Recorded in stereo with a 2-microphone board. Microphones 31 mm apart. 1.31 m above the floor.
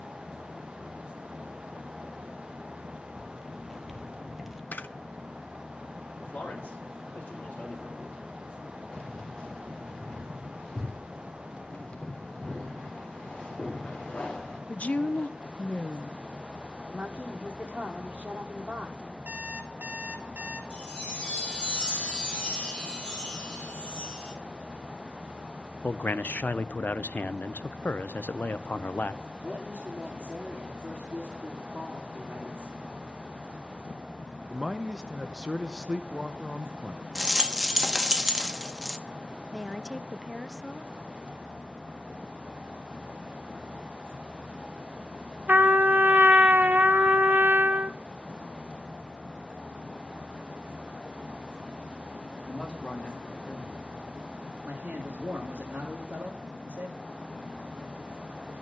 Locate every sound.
3.2 s footsteps: 15° left (ahead or behind), 2 m; by 4.6 s 10° right (ahead or behind), 2.0 m
4.7 s a camera shutter: 75° left (ahead or behind), 0.8 m
6.2 s a man speaking: 65° left (ahead or behind), 3 m
8.9 s keys jangling: 35° left (ahead or behind), 3.5 m
14.7 s a woman speaking: 50° left (ahead or behind), 0.7 m
16.9 s a woman speaking: 55° right (ahead or behind), 1.3 m
19.3 s an alarm clock: 60° right (ahead or behind), 2.5 m
20.7 s a chime: 35° left (ahead or behind), 3 m
25.8 s a man speaking: 75° left (ahead or behind), 0.6 m
29.4 s a woman speaking: 40° right (ahead or behind), 3.5 m
34.5 s a man speaking: 20° right (ahead or behind), 0.7 m
37.1 s a rattle: 25° right (ahead or behind), 0.8 m
39.5 s a woman speaking: 10° right (ahead or behind), 0.6 m
45.5 s a trumpet: 60° right (ahead or behind), 0.6 m
52.5 s a man speaking: 40° left (ahead or behind), 3.5 m
54.6 s a man speaking: 80° right, 2 m